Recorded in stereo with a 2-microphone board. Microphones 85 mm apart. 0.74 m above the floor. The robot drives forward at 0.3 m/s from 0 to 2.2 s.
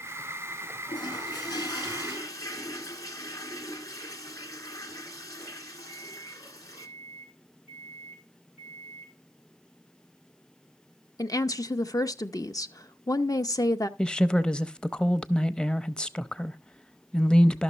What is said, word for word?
In answer to the first of these, one may say that she shivered as if the cold night air had struck her, and leaned back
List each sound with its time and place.
0.9 s a toilet flushing: 50° left (ahead or behind), 1.5 m; by 6.9 s 40° left (ahead or behind), 1.7 m
5.9 s a microwave: 10° right (ahead or behind), 5 m
11.2 s a woman speaking: 45° left (ahead or behind), 0.6 m
14.0 s a woman speaking: 10° left (ahead or behind), 0.5 m